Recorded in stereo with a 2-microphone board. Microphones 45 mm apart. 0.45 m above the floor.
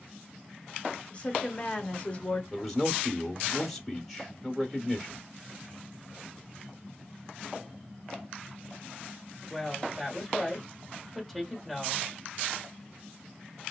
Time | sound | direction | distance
1.1 | a woman speaking | 30° left (ahead or behind) | 0.8 m
2.5 | a man speaking | centre (ahead or behind) | 0.7 m
9.5 | a woman speaking | 5° left (ahead or behind) | 1.3 m